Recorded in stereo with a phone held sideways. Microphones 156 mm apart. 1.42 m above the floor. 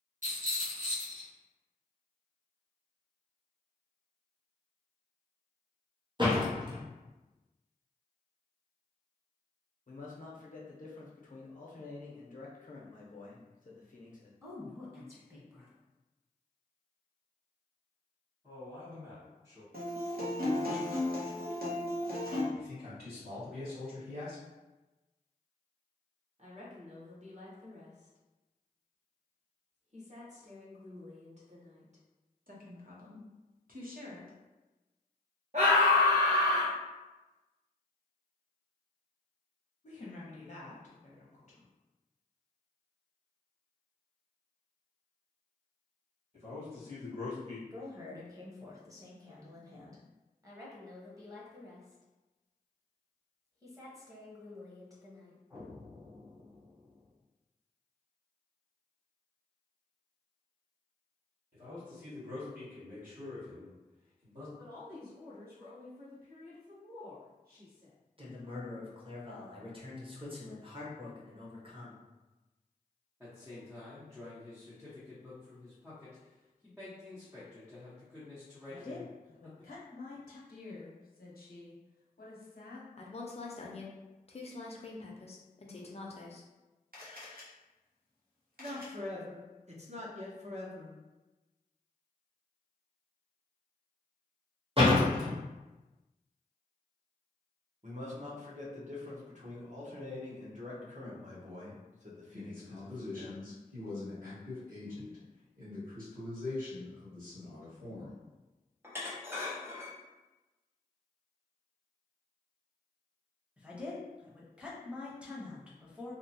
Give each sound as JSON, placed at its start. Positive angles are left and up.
{"t": 0.2, "sound": "a rattle", "side_deg": -60, "distance_m": 0.9}
{"t": 6.2, "sound": "a door slam", "side_deg": -30, "distance_m": 0.7}
{"t": 9.9, "sound": "a man speaking", "side_deg": 60, "distance_m": 0.7}
{"t": 14.4, "sound": "a woman speaking", "side_deg": -20, "distance_m": 0.9}
{"t": 18.4, "sound": "a man speaking", "side_deg": -15, "distance_m": 1.1}
{"t": 19.7, "sound": "a guitar", "side_deg": -75, "distance_m": 0.8}
{"t": 22.5, "sound": "a man speaking", "side_deg": -85, "distance_m": 1.6}
{"t": 26.4, "sound": "a woman speaking", "side_deg": -50, "distance_m": 0.9}
{"t": 32.5, "sound": "a woman speaking", "side_deg": -65, "distance_m": 0.8}
{"t": 35.5, "sound": "a scream", "side_deg": -55, "distance_m": 0.6}
{"t": 39.8, "sound": "a woman speaking", "side_deg": 50, "distance_m": 0.7}
{"t": 46.3, "sound": "a man speaking", "side_deg": -45, "distance_m": 1.5}
{"t": 47.7, "sound": "a woman speaking", "side_deg": -20, "distance_m": 0.8}
{"t": 50.4, "sound": "a woman speaking", "side_deg": -20, "distance_m": 0.8}
{"t": 55.5, "sound": "an explosion", "side_deg": -15, "distance_m": 1.4}
{"t": 61.5, "sound": "a man speaking", "side_deg": -65, "distance_m": 1.8}
{"t": 64.6, "sound": "a woman speaking", "side_deg": -85, "distance_m": 1.0}
{"t": 68.2, "sound": "a man speaking", "side_deg": -35, "distance_m": 0.8}
{"t": 73.2, "sound": "a man speaking", "side_deg": -10, "distance_m": 0.7}
{"t": 78.6, "sound": "a woman speaking", "side_deg": 65, "distance_m": 0.7}
{"t": 80.5, "sound": "a woman speaking", "side_deg": 80, "distance_m": 0.7}
{"t": 83.0, "sound": "a woman speaking", "side_deg": 40, "distance_m": 0.5}
{"t": 86.9, "sound": "a camera shutter", "side_deg": -70, "distance_m": 0.7}
{"t": 88.6, "sound": "a man speaking", "side_deg": -45, "distance_m": 0.6}
{"t": 94.8, "sound": "a door slam", "side_deg": -40, "distance_m": 1.0}
{"t": 97.8, "sound": "a man speaking", "side_deg": -55, "distance_m": 0.8}
{"t": 102.3, "sound": "a man speaking", "side_deg": -65, "distance_m": 1.7}
{"t": 108.8, "sound": "dishes clattering", "side_deg": -15, "distance_m": 0.7}
{"t": 113.6, "sound": "a woman speaking", "side_deg": -5, "distance_m": 0.7}